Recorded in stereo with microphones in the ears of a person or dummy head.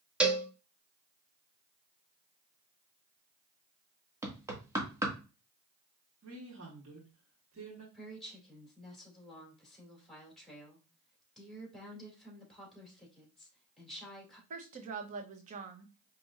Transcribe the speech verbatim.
three hundred. Prairie chickens nestled along the single-file trail. Deer bounded from the poplar thickets, and shy co- First to draw blood was John.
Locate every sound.
0.2 s a cowbell: centre (ahead or behind), 0.9 m
4.2 s knocking: 15° right (ahead or behind), 1.3 m
6.2 s a woman speaking: 70° right (ahead or behind), 1.4 m
7.9 s a woman speaking: 5° left (ahead or behind), 2.5 m
14.5 s a woman speaking: 45° right (ahead or behind), 0.7 m